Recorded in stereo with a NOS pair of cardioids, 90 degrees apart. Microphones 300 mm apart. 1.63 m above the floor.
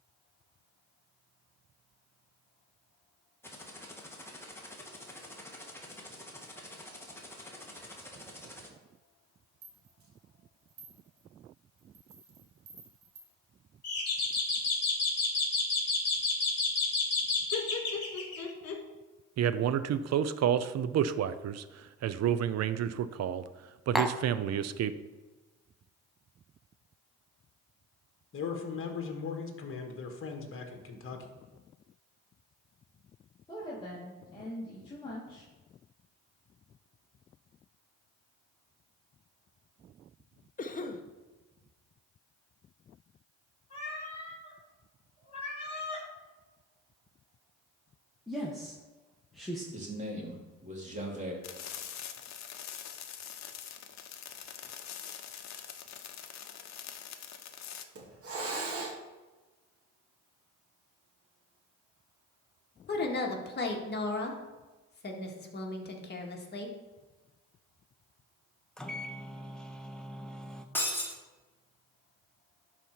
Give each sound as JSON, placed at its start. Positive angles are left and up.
{"t": 3.4, "sound": "typing on a keyboard", "azimuth_deg": 10, "distance_m": 1.7}
{"t": 9.6, "sound": "a rattle", "azimuth_deg": -65, "distance_m": 2.0}
{"t": 13.8, "sound": "a doorbell", "azimuth_deg": 35, "distance_m": 4.0}
{"t": 17.5, "sound": "laughter", "azimuth_deg": 55, "distance_m": 2.0}
{"t": 19.4, "sound": "a man speaking", "azimuth_deg": -60, "distance_m": 0.6}
{"t": 23.9, "sound": "tapping", "azimuth_deg": 0, "distance_m": 0.7}
{"t": 28.3, "sound": "a man speaking", "azimuth_deg": 45, "distance_m": 1.5}
{"t": 33.5, "sound": "a woman speaking", "azimuth_deg": 15, "distance_m": 2.5}
{"t": 40.6, "sound": "a cough", "azimuth_deg": 30, "distance_m": 1.0}
{"t": 43.7, "sound": "a cat meowing", "azimuth_deg": 20, "distance_m": 4.5}
{"t": 48.3, "sound": "a woman speaking", "azimuth_deg": 0, "distance_m": 1.5}
{"t": 49.7, "sound": "a man speaking", "azimuth_deg": -25, "distance_m": 2.5}
{"t": 51.4, "sound": "frying", "azimuth_deg": 65, "distance_m": 0.8}
{"t": 58.0, "sound": "a hiss", "azimuth_deg": -50, "distance_m": 2.0}
{"t": 62.9, "sound": "a woman speaking", "azimuth_deg": 35, "distance_m": 1.8}
{"t": 68.8, "sound": "a microwave", "azimuth_deg": 5, "distance_m": 0.8}
{"t": 70.8, "sound": "breaking glass", "azimuth_deg": 5, "distance_m": 2.0}